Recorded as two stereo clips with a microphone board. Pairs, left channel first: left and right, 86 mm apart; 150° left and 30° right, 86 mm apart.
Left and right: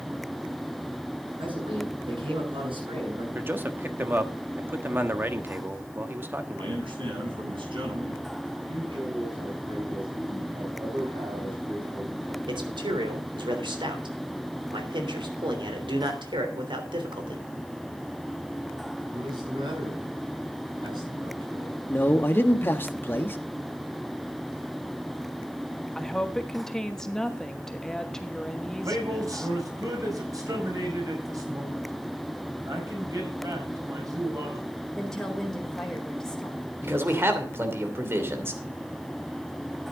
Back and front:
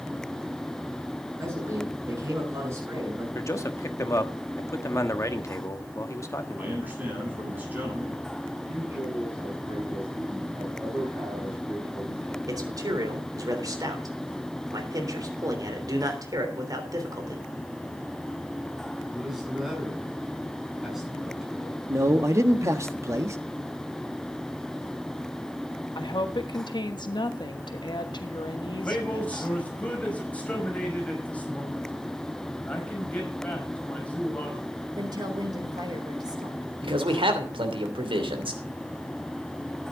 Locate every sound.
1.4 s a man speaking: 90° right, 9 m
3.4 s a man speaking: 155° right, 1.2 m
6.6 s a man speaking: 100° right, 9.5 m
8.7 s a man speaking: 95° right, 5.5 m
12.5 s a man speaking: 75° right, 3.5 m
19.1 s a man speaking: 115° right, 8 m
21.9 s a man speaking: 25° left, 1.2 m
25.9 s a woman speaking: 175° left, 1.2 m
28.7 s a man speaking: 135° right, 5.5 m
34.9 s a woman speaking: 5° left, 4.5 m
36.8 s a man speaking: 30° right, 3 m